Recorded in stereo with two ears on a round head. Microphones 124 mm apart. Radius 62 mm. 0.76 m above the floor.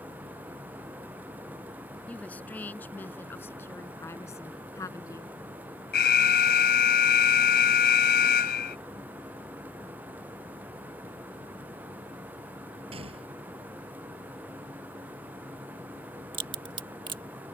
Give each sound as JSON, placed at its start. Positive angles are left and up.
{"t": 2.1, "sound": "a woman speaking", "side_deg": 10}
{"t": 5.9, "sound": "an alarm", "side_deg": 75}
{"t": 12.9, "sound": "a gunshot", "side_deg": -45}
{"t": 16.3, "sound": "a crack", "side_deg": -35}